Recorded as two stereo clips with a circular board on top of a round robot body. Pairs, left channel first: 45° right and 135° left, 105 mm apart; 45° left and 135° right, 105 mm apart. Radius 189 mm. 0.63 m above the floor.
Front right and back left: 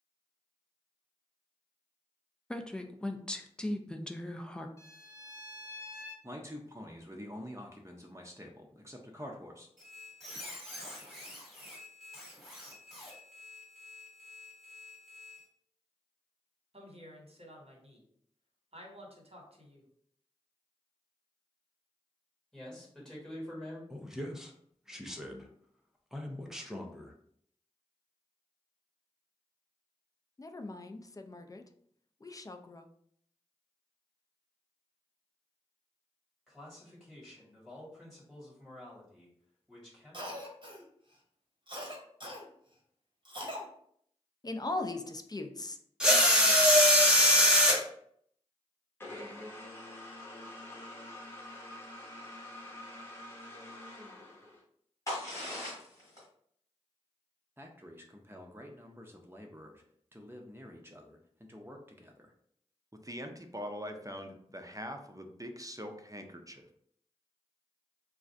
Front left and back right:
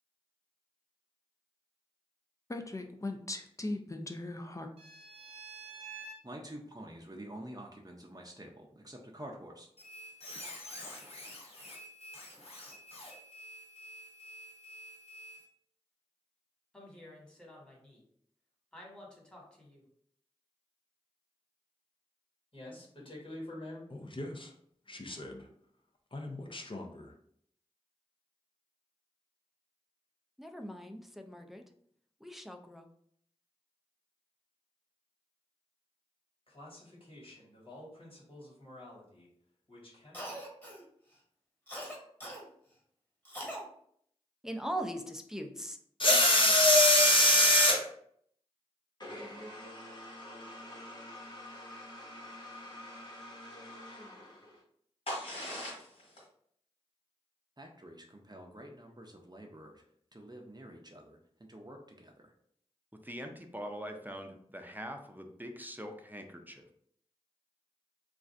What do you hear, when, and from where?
2.5 s a woman speaking: 30° left, 0.6 m
4.8 s a violin: 110° right, 0.6 m
6.2 s a man speaking: 170° right, 0.6 m
9.8 s a squeak: 45° left, 1.6 m
16.7 s a woman speaking: 125° left, 1.3 m
22.5 s a man speaking: 40° left, 1.8 m
23.9 s a man speaking: 50° left, 0.7 m
30.4 s a woman speaking: 50° right, 0.5 m
36.5 s a man speaking: 40° left, 1.8 m
40.1 s a cough: 115° left, 1.5 m
44.4 s a woman speaking: 50° right, 0.6 m
46.0 s a drill: 55° left, 1.1 m
49.0 s a blender: 20° left, 1.5 m
55.1 s a crack: 15° left, 1.4 m
57.6 s a man speaking: 165° right, 0.6 m
62.9 s a man speaking: 165° left, 0.6 m